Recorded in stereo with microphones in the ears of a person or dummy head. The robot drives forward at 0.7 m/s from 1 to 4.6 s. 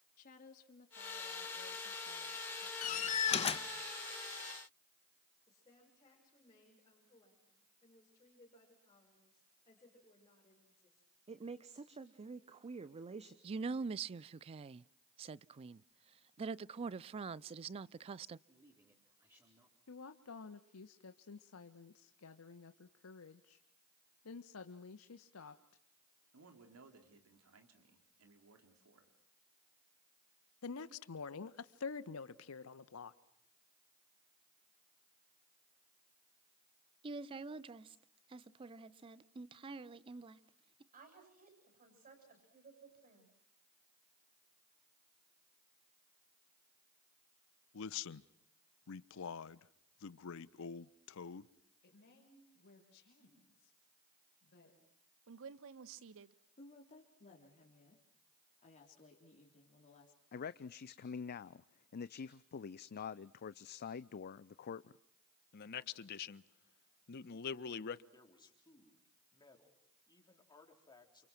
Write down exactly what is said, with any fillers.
Shadows from the fire. The stamp tax remained uncollected and was treated by the colonies as if it were not in existence. It makes such a very queer relation. You know, Monsieur Fouquet, said the Queen, that at the court of France it is not the custom. Leaving it, I shall not. She walked on a few steps in silence, gathering up her courage. Then suddenly she stopped. No one would know that he had been kind to me and reward him for it. The next morning, a third note appeared on the block. He was very well dressed, as the porter had said, entirely in black. I have hit upon such a beautiful plan. Listen, replied the great old toad. It may wear chains, but... When Gwynplaine was seated... Who wrote that letter, Henriette? I asked late in the evening when the last... I reckon she's coming now, and the chief of police nodded towards the side door of the courtroom. In the next edition, Newton liberally recognized there was food, metal, even artifacts of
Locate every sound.
0.2 s a woman speaking: 50° left (ahead or behind), 2.5 m; by 2.7 s 75° left (ahead or behind), 2 m
2.8 s a door slam: 45° left (ahead or behind), 0.9 m; by 3.7 s 30° left (ahead or behind), 1.3 m
5.5 s a woman speaking: 25° left (ahead or behind), 7 m
11.3 s a woman speaking: 30° right (ahead or behind), 1.0 m
13.4 s a woman speaking: 35° right (ahead or behind), 0.6 m
18.5 s a man speaking: 20° right (ahead or behind), 4 m
19.9 s a woman speaking: 85° left, 1.5 m
26.3 s a man speaking: 80° right, 3.5 m
30.6 s a woman speaking: 80° left, 1.4 m
37.0 s a woman speaking: 30° right (ahead or behind), 1.1 m
40.9 s a woman speaking: 45° right (ahead or behind), 8 m
47.7 s a man speaking: 75° left (ahead or behind), 1.0 m
51.8 s a woman speaking: 60° left (ahead or behind), 5 m
55.3 s a woman speaking: 75° right (ahead or behind), 1.6 m
56.6 s a woman speaking: 40° left (ahead or behind), 3.5 m
60.3 s a man speaking: 55° left (ahead or behind), 0.6 m
65.5 s a man speaking: 55° left (ahead or behind), 1.3 m
68.1 s a man speaking: 25° left (ahead or behind), 4 m